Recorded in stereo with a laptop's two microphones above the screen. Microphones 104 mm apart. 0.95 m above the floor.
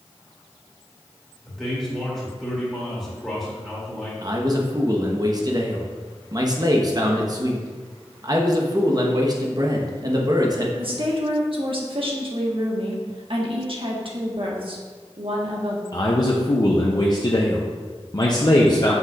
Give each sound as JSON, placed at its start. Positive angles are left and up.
{"t": 1.4, "sound": "a man speaking", "side_deg": 0, "distance_m": 2.5}
{"t": 4.2, "sound": "a man speaking", "side_deg": -35, "distance_m": 1.1}
{"t": 10.8, "sound": "a woman speaking", "side_deg": -55, "distance_m": 1.4}
{"t": 15.9, "sound": "a man speaking", "side_deg": 40, "distance_m": 0.6}